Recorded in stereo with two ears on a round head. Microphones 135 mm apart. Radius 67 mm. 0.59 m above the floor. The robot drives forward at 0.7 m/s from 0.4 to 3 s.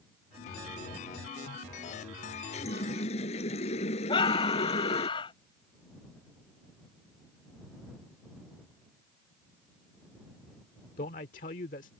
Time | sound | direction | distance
2.3 | a running tap | 45° left (ahead or behind) | ?
4.1 | a scream | 35° left (ahead or behind) | ?
11.0 | a man speaking | 55° left (ahead or behind) | ?